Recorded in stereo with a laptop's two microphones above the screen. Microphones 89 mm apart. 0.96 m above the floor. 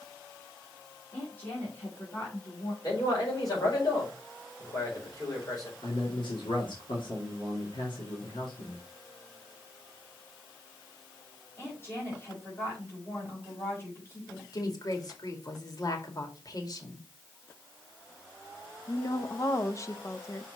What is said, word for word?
Aunt Janet had forgotten to warn. Then you are enemies of Ruggendorf? Inquired the peculiar person. I met Missus Rusk bustling along the passage with the housemaid. Aunt Janet had forgotten to warn Uncle Roger to keep it. Jimmy's greatest grief was his lack of occupation. You know all, she faltered.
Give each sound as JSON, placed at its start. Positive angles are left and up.
{"t": 1.1, "sound": "a woman speaking", "side_deg": 30, "distance_m": 3.0}
{"t": 2.8, "sound": "a man speaking", "side_deg": 45, "distance_m": 4.5}
{"t": 5.8, "sound": "a man speaking", "side_deg": 65, "distance_m": 2.5}
{"t": 11.6, "sound": "a woman speaking", "side_deg": 30, "distance_m": 4.0}
{"t": 14.5, "sound": "a woman speaking", "side_deg": 45, "distance_m": 2.0}
{"t": 18.9, "sound": "a woman speaking", "side_deg": 35, "distance_m": 0.8}